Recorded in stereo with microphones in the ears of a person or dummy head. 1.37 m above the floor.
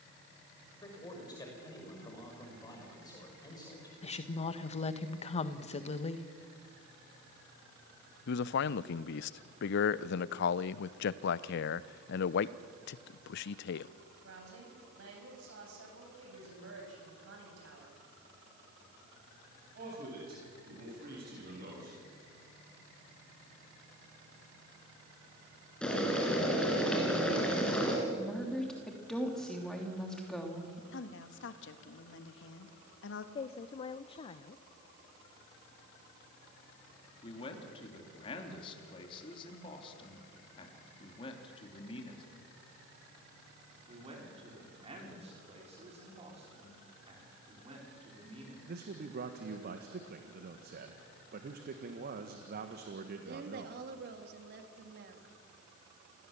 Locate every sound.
0.8 s a man speaking: 25° left (ahead or behind), 5 m
4.0 s a woman speaking: 40° left (ahead or behind), 1.1 m
8.3 s a man speaking: 65° left (ahead or behind), 0.6 m
14.2 s a woman speaking: 75° right (ahead or behind), 7.5 m
19.8 s a man speaking: 45° right (ahead or behind), 8.5 m
25.8 s boiling: 10° left (ahead or behind), 3.5 m
28.1 s a woman speaking: 10° left (ahead or behind), 2.5 m
30.9 s a woman speaking: 70° left (ahead or behind), 1.5 m
33.4 s a woman speaking: 35° left (ahead or behind), 0.6 m
37.2 s a man speaking: 30° left (ahead or behind), 3 m
43.9 s a man speaking: 25° right (ahead or behind), 4.5 m
48.7 s a man speaking: 45° right (ahead or behind), 1.4 m
53.2 s a woman speaking: 65° right (ahead or behind), 2.5 m